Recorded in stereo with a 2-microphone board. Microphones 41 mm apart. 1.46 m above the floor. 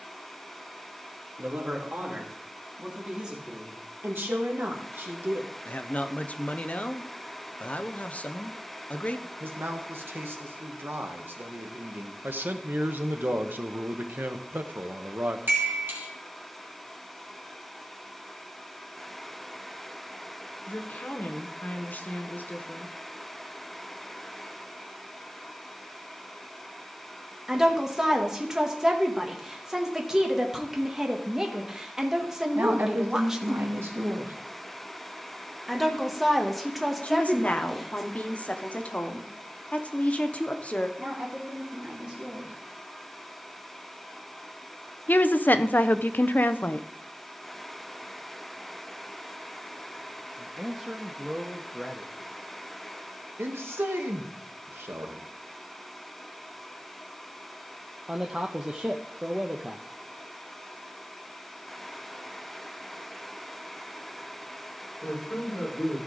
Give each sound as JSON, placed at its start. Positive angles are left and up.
{"t": 1.4, "sound": "a man speaking", "side_deg": -50, "distance_m": 2.5}
{"t": 4.0, "sound": "a woman speaking", "side_deg": -60, "distance_m": 1.9}
{"t": 5.7, "sound": "a man speaking", "side_deg": 35, "distance_m": 0.6}
{"t": 9.4, "sound": "a man speaking", "side_deg": -60, "distance_m": 1.3}
{"t": 12.2, "sound": "a man speaking", "side_deg": -55, "distance_m": 0.8}
{"t": 15.5, "sound": "a chime", "side_deg": -55, "distance_m": 2.0}
{"t": 20.7, "sound": "a woman speaking", "side_deg": 45, "distance_m": 1.1}
{"t": 27.5, "sound": "a woman speaking", "side_deg": -10, "distance_m": 1.4}
{"t": 32.5, "sound": "a woman speaking", "side_deg": -75, "distance_m": 1.8}
{"t": 35.7, "sound": "a woman speaking", "side_deg": 0, "distance_m": 1.3}
{"t": 37.0, "sound": "a woman speaking", "side_deg": 30, "distance_m": 0.8}
{"t": 41.0, "sound": "a woman speaking", "side_deg": -15, "distance_m": 3.0}
{"t": 45.1, "sound": "a woman speaking", "side_deg": 50, "distance_m": 0.5}
{"t": 50.4, "sound": "a man speaking", "side_deg": -5, "distance_m": 0.7}
{"t": 53.4, "sound": "a man speaking", "side_deg": -75, "distance_m": 1.3}
{"t": 58.1, "sound": "a man speaking", "side_deg": -25, "distance_m": 0.6}
{"t": 65.0, "sound": "a man speaking", "side_deg": 45, "distance_m": 5.0}